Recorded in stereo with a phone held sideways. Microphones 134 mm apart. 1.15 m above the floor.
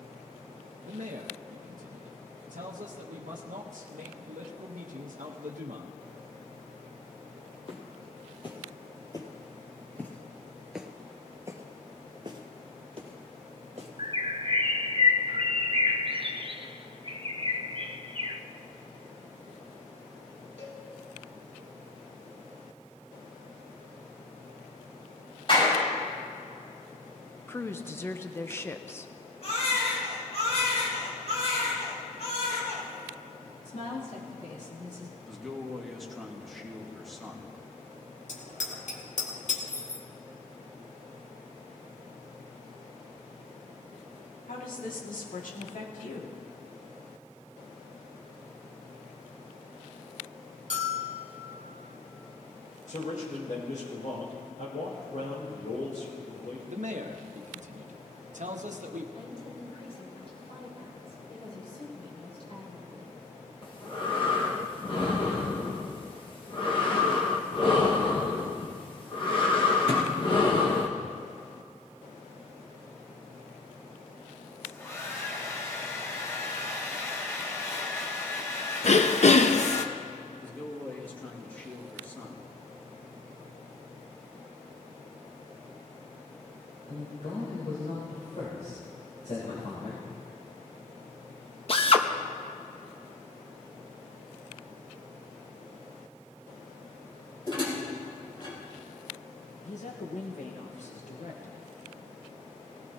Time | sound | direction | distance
0.8 | a man speaking | 75° right (ahead or behind) | 1.0 m
7.7 | footsteps | 45° left (ahead or behind) | 2 m
14.0 | a bird | 40° right (ahead or behind) | 0.6 m
20.6 | a cowbell | 60° left (ahead or behind) | 3.5 m
25.5 | a clap | 45° left (ahead or behind) | 6.5 m
27.5 | a woman speaking | 20° left (ahead or behind) | 0.7 m
29.4 | a baby crying | 55° left (ahead or behind) | 4 m
33.6 | a woman speaking | 65° left (ahead or behind) | 3 m
35.3 | a man speaking | centre (ahead or behind) | 1.7 m
38.3 | a bicycle bell | 65° left (ahead or behind) | 2 m
39.7 | keys jangling | 25° right (ahead or behind) | 0.9 m
44.5 | a woman speaking | 85° left | 2 m
50.7 | a bell | 70° left (ahead or behind) | 2 m
52.9 | a man speaking | 75° left (ahead or behind) | 5 m
56.7 | a man speaking | 65° right (ahead or behind) | 1.1 m
59.1 | a woman speaking | 50° left (ahead or behind) | 6.5 m
63.6 | breathing | 40° left (ahead or behind) | 1.5 m
69.9 | a thud | 60° left (ahead or behind) | 4 m
74.6 | a hair dryer | 20° left (ahead or behind) | 2 m
78.8 | throat clearing | 55° left (ahead or behind) | 0.6 m
80.4 | a man speaking | 15° left (ahead or behind) | 1.9 m
86.9 | a man speaking | 65° left (ahead or behind) | 4 m
91.7 | a drill | 45° left (ahead or behind) | 0.7 m
97.5 | dishes clattering | 40° left (ahead or behind) | 4.5 m
99.6 | a man speaking | 65° left (ahead or behind) | 1.2 m